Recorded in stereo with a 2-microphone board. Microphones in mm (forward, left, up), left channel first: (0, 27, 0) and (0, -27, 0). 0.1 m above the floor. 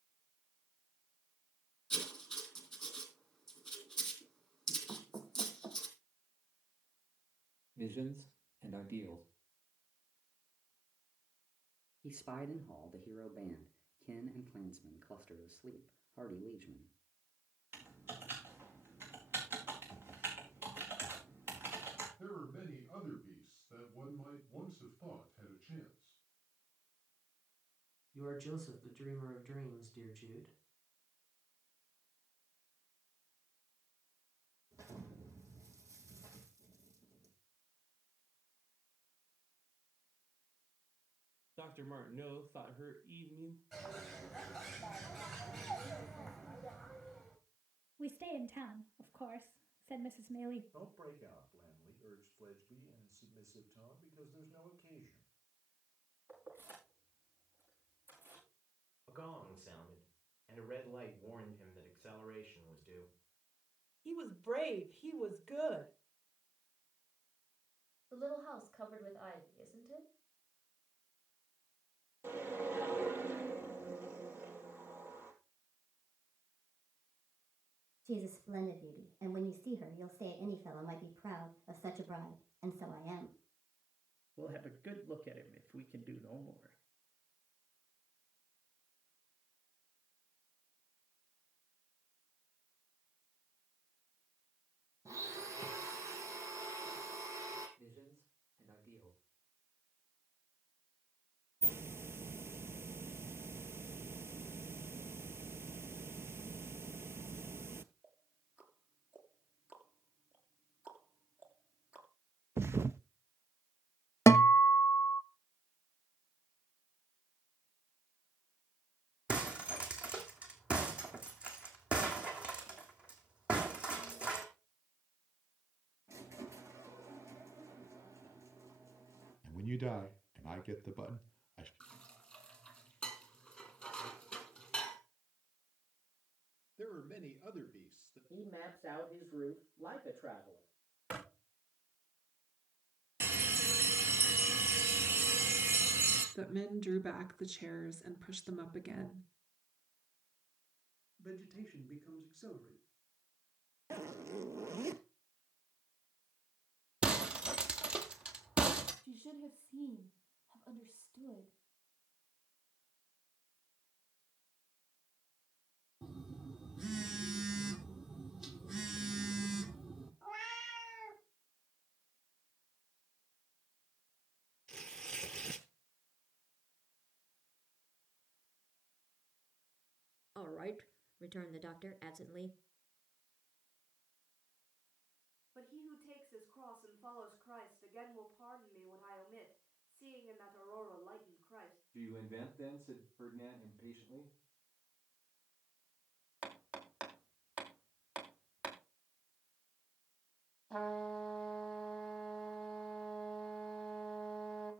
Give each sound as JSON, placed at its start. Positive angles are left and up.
{"t": 1.9, "sound": "writing", "side_deg": 10, "distance_m": 3.0}
{"t": 4.9, "sound": "knocking", "side_deg": -50, "distance_m": 4.5}
{"t": 7.8, "sound": "a man speaking", "side_deg": -50, "distance_m": 3.5}
{"t": 12.0, "sound": "a man speaking", "side_deg": -25, "distance_m": 2.5}
{"t": 17.7, "sound": "typing on a keyboard", "side_deg": -45, "distance_m": 4.5}
{"t": 22.2, "sound": "a man speaking", "side_deg": -10, "distance_m": 10.0}
{"t": 28.1, "sound": "a man speaking", "side_deg": -5, "distance_m": 7.0}
{"t": 34.7, "sound": "an explosion", "side_deg": -70, "distance_m": 5.0}
{"t": 41.6, "sound": "a man speaking", "side_deg": -50, "distance_m": 2.5}
{"t": 43.7, "sound": "a bird", "side_deg": -5, "distance_m": 4.0}
{"t": 48.0, "sound": "a woman speaking", "side_deg": -45, "distance_m": 3.0}
{"t": 50.7, "sound": "a man speaking", "side_deg": -75, "distance_m": 6.0}
{"t": 56.3, "sound": "keys jangling", "side_deg": -40, "distance_m": 8.0}
{"t": 59.1, "sound": "a man speaking", "side_deg": -20, "distance_m": 8.5}
{"t": 64.0, "sound": "a woman speaking", "side_deg": -10, "distance_m": 3.0}
{"t": 68.1, "sound": "a woman speaking", "side_deg": -10, "distance_m": 6.5}
{"t": 72.2, "sound": "a whoosh", "side_deg": -45, "distance_m": 3.0}
{"t": 78.0, "sound": "a woman speaking", "side_deg": -70, "distance_m": 5.5}
{"t": 84.4, "sound": "a man speaking", "side_deg": -35, "distance_m": 1.9}
{"t": 95.0, "sound": "a blender", "side_deg": -75, "distance_m": 3.5}
{"t": 97.8, "sound": "a man speaking", "side_deg": -50, "distance_m": 7.0}
{"t": 101.6, "sound": "a hiss", "side_deg": -50, "distance_m": 0.7}
{"t": 108.0, "sound": "ticking", "side_deg": -25, "distance_m": 2.5}
{"t": 112.6, "sound": "a thud", "side_deg": -50, "distance_m": 0.7}
{"t": 114.3, "sound": "a guitar", "side_deg": 65, "distance_m": 0.6}
{"t": 119.3, "sound": "breaking glass", "side_deg": -20, "distance_m": 2.5}
{"t": 126.1, "sound": "a squeak", "side_deg": -65, "distance_m": 5.0}
{"t": 129.4, "sound": "a man speaking", "side_deg": 10, "distance_m": 2.0}
{"t": 131.8, "sound": "dishes clattering", "side_deg": 15, "distance_m": 2.0}
{"t": 136.8, "sound": "a man speaking", "side_deg": -25, "distance_m": 2.5}
{"t": 138.3, "sound": "a man speaking", "side_deg": -45, "distance_m": 5.0}
{"t": 141.1, "sound": "a clap", "side_deg": -20, "distance_m": 6.0}
{"t": 143.2, "sound": "a bell", "side_deg": -45, "distance_m": 1.8}
{"t": 146.3, "sound": "a woman speaking", "side_deg": -10, "distance_m": 1.4}
{"t": 151.2, "sound": "a man speaking", "side_deg": 0, "distance_m": 6.0}
{"t": 153.9, "sound": "a zipper", "side_deg": -65, "distance_m": 0.7}
{"t": 157.0, "sound": "breaking glass", "side_deg": -25, "distance_m": 1.6}
{"t": 159.0, "sound": "a woman speaking", "side_deg": -30, "distance_m": 4.0}
{"t": 166.0, "sound": "a phone buzzing", "side_deg": -5, "distance_m": 1.6}
{"t": 170.2, "sound": "a cat meowing", "side_deg": 0, "distance_m": 2.5}
{"t": 174.7, "sound": "tearing paper", "side_deg": 15, "distance_m": 0.9}
{"t": 180.3, "sound": "a woman speaking", "side_deg": 5, "distance_m": 1.2}
{"t": 185.6, "sound": "a woman speaking", "side_deg": -25, "distance_m": 7.0}
{"t": 191.9, "sound": "a man speaking", "side_deg": -45, "distance_m": 7.0}
{"t": 196.4, "sound": "hammering", "side_deg": -25, "distance_m": 2.0}
{"t": 200.7, "sound": "a trumpet", "side_deg": 5, "distance_m": 2.5}